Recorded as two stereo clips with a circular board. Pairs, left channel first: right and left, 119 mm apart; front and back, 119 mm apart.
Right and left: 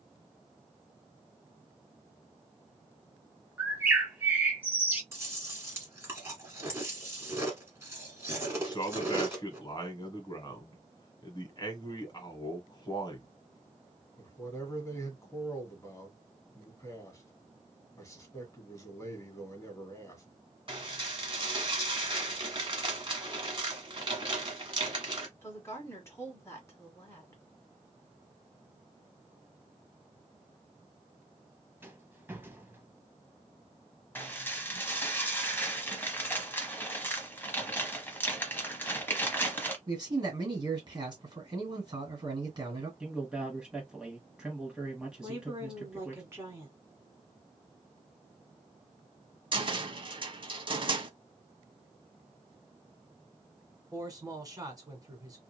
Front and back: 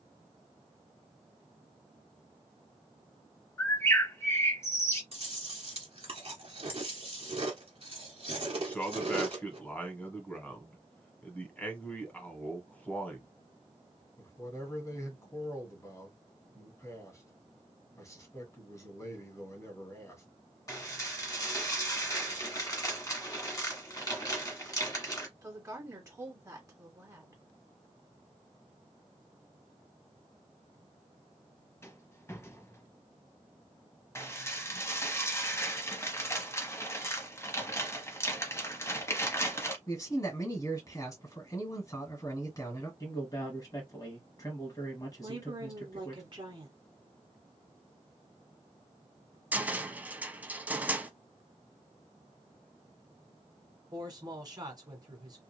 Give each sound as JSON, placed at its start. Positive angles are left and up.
{"t": 3.6, "sound": "a bird", "azimuth_deg": 35, "distance_m": 1.4}
{"t": 5.1, "sound": "chewing", "azimuth_deg": 155, "distance_m": 1.3}
{"t": 8.6, "sound": "a man speaking", "azimuth_deg": -70, "distance_m": 1.2}
{"t": 14.2, "sound": "a man speaking", "azimuth_deg": -45, "distance_m": 1.6}
{"t": 20.7, "sound": "dishes clattering", "azimuth_deg": 55, "distance_m": 1.2}
{"t": 25.4, "sound": "a woman speaking", "azimuth_deg": -140, "distance_m": 1.7}
{"t": 31.8, "sound": "a rattle", "azimuth_deg": 40, "distance_m": 0.8}
{"t": 34.1, "sound": "dishes clattering", "azimuth_deg": -35, "distance_m": 0.9}
{"t": 39.9, "sound": "a man speaking", "azimuth_deg": 50, "distance_m": 2.0}
{"t": 43.0, "sound": "a man speaking", "azimuth_deg": 10, "distance_m": 1.2}
{"t": 45.2, "sound": "a woman speaking", "azimuth_deg": 150, "distance_m": 1.4}
{"t": 49.5, "sound": "a cupboard door", "azimuth_deg": 110, "distance_m": 0.6}
{"t": 53.9, "sound": "a man speaking", "azimuth_deg": 140, "distance_m": 1.3}